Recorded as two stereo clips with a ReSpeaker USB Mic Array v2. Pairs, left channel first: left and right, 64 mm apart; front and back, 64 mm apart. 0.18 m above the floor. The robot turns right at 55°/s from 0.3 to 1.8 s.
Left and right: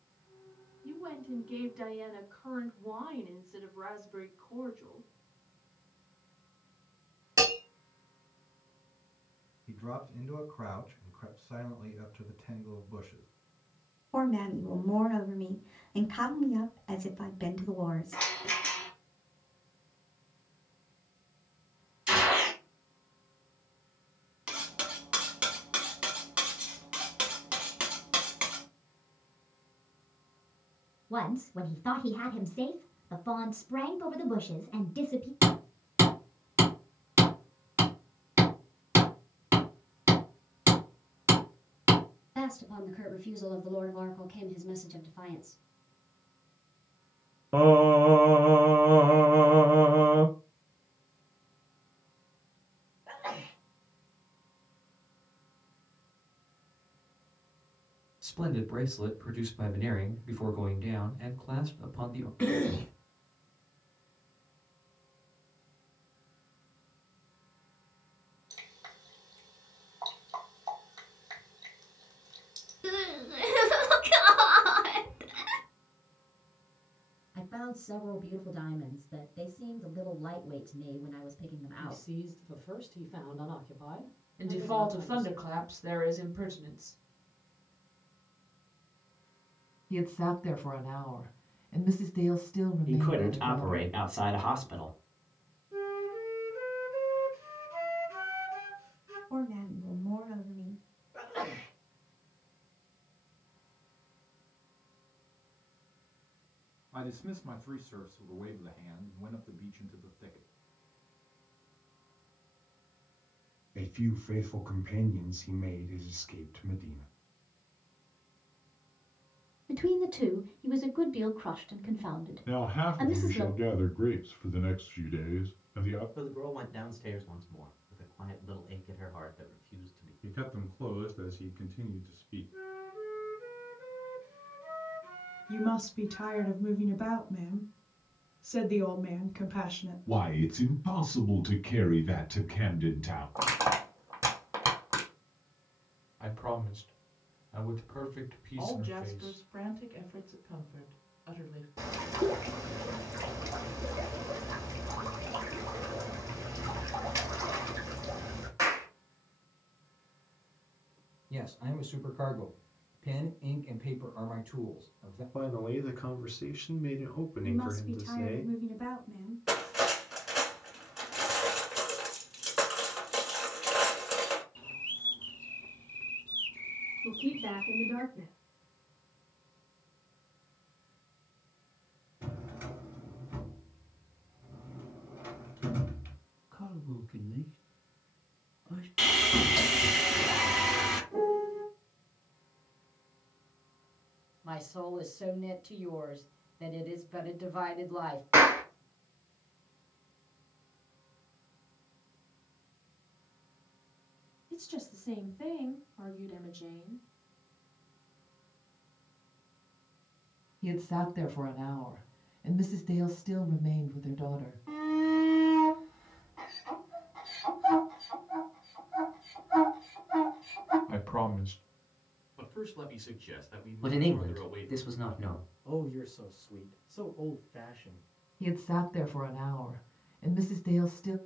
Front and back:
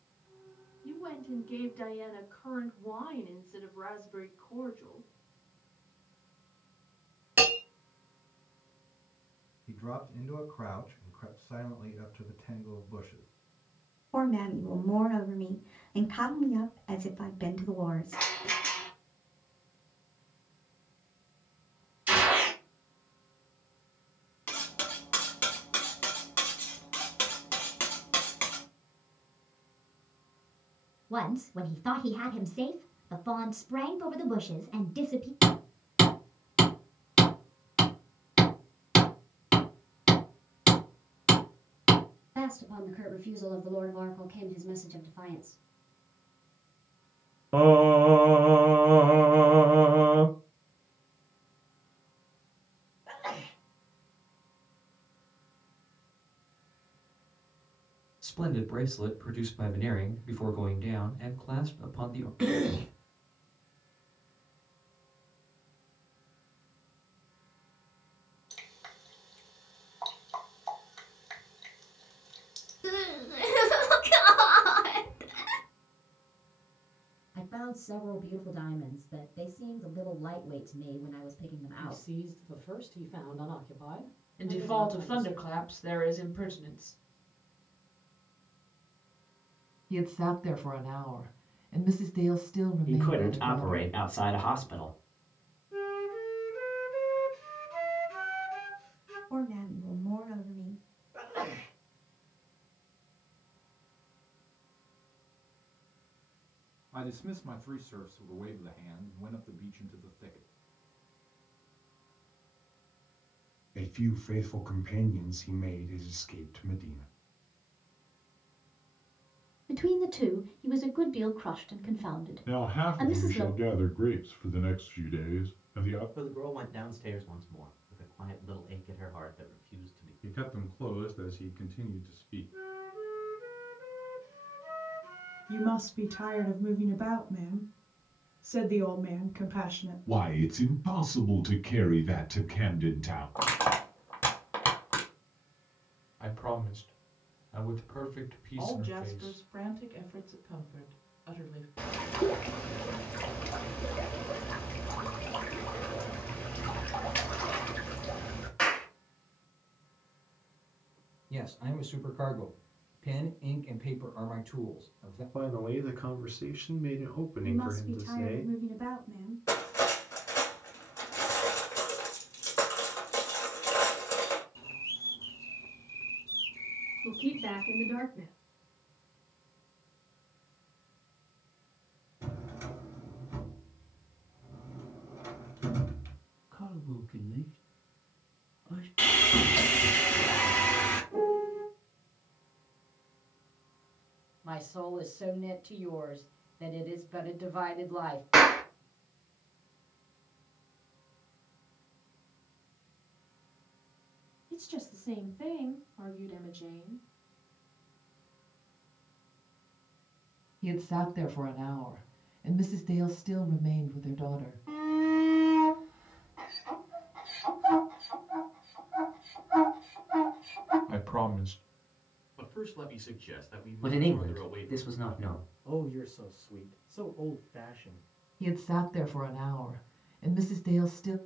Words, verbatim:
You went and gave Diana currant wine instead of raspberry cordial. He dropped into a crouch and crept silently up to the tangle of bushes. Poor Mammy will mourn over me and cuddle me up as if I'd been to the wars. Once, when he thought he had him safe, the fawn sprang over the bushes and disappeared. Fast upon the curt refusal of the Lord of Arkle came his message of defiance. Uh... Splendid bracelet produced by Veneering before going down and clasped upon the arm. I found several beautiful diamonds, but they seemed a little lightweight to me when I was picking them out. He seized the first he found unoccupied. In default of thunderclaps, there is impertinence. He had sat there for an hour, and Missus Dale still remained. He couldn't operate outside a hospital. Poor Mammy will mourn over me. I dismissed my three serfs with a wave of the hand and went up the beach into the thicket. A few faithful companions, he made his escape to Medina. Between the two, he was a good deal crushed and confounded. Now half of you shall gather grapes for the next few days, and the other... So the girl went downstairs once more, with a quiet little ache at her heart that refused to be... He kept them closed as he continued to speak. You must be tired of moving about, ma'am, said the old man, compassionate. Why, it's impossible to carry that to Camden Town. I promised, and with perfect peace in her face. All Jasper's frantic efforts at comfort utterly... Yes, I am a supercargo. Pen, ink, and paper are my tools. Of that Finally, the conversation made an opening for him to say... You must be tired of moving about, ma'am. We'll keep back in the darkness. Cargo gelegt. My soul is so knit to yours that it is but a divided life. It's just the same thing, argued Emma Jane. He had sat there for an hour, and Missus Dale still remained with her daughter. I promised. But first let me suggest that we move But in England, away. This was not known. Oh, you're so sweet, so old-fashioned. He had sat there for an hour, and Missus Dale still...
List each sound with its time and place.
0.8 s a woman speaking: 70° right, 1.3 m; by 5.1 s 20° right, 1.3 m
7.4 s a bell: 125° right, 0.7 m
9.7 s a man speaking: 20° right, 1.7 m
14.1 s a woman speaking: 25° left, 1.0 m
18.1 s a rattle: 40° left, 1.5 m
22.1 s a gunshot: 150° right, 1.7 m
24.5 s cutlery clinking: 35° right, 0.9 m
31.1 s a woman speaking: 110° left, 1.3 m
35.4 s hammering: 70° right, 1.7 m
42.4 s a woman speaking: 170° left, 1.8 m
47.5 s singing: 135° right, 0.7 m
53.1 s a sneeze: 90° right, 1.1 m
58.2 s a man speaking: 50° right, 1.3 m
62.4 s a cough: 120° left, 1.2 m
68.5 s dripping: 85° right, 1.3 m
72.8 s crying: 30° right, 0.7 m
77.3 s a woman speaking: 20° left, 1.6 m
81.8 s a man speaking: 20° left, 1.4 m
84.4 s a woman speaking: 60° right, 1.8 m
89.9 s a woman speaking: 130° left, 1.2 m
92.9 s a man speaking: 35° right, 1.1 m
95.7 s a flute: 85° right, 1.7 m
99.3 s a woman speaking: 105° right, 1.7 m
101.1 s a sneeze: 170° left, 1.3 m
106.9 s a man speaking: 145° right, 2.0 m
113.8 s a man speaking: 70° right, 1.3 m
119.7 s a woman speaking: 125° right, 1.0 m
122.5 s a man speaking: 40° left, 1.2 m
126.2 s a man speaking: 155° left, 1.4 m
130.2 s a man speaking: 55° right, 2 m
132.5 s a flute: 150° right, 1.3 m
135.5 s a woman speaking: 165° left, 1.5 m
140.1 s a man speaking: 75° left, 1.5 m
143.3 s crushing: 55° right, 1.6 m
146.2 s a man speaking: 50° right, 1.4 m
148.6 s a woman speaking: 140° right, 2 m
151.8 s a bird: 60° right, 1.2 m
158.6 s a clap: 70° right, 1.5 m
161.3 s a man speaking: 125° right, 1.1 m
165.3 s a man speaking: 150° left, 1.3 m
167.4 s a woman speaking: straight behind, 1.6 m
169.5 s cutlery clinking: 5° right, 1.1 m
174.6 s a bird: 30° left, 0.9 m
177.0 s a woman speaking: 115° right, 1.4 m
182.2 s a drawer: 145° right, 1.8 m
186.5 s a man speaking: 160° right, 1.0 m
189.0 s sawing: 20° right, 1.1 m
191.1 s a piano: straight behind, 1.5 m
194.4 s a woman speaking: 155° right, 1.2 m
198.3 s a clap: 105° right, 1.1 m
204.5 s a woman speaking: 165° left, 1.7 m
210.6 s a woman speaking: 140° left, 1.2 m
214.7 s a shout: 175° right, 1.0 m
220.9 s a man speaking: 120° left, 1.1 m
222.4 s a man speaking: 25° right, 1.3 m
223.8 s a man speaking: 10° left, 1.2 m
225.7 s a man speaking: straight behind, 1.0 m
228.4 s a woman speaking: 60° left, 1.1 m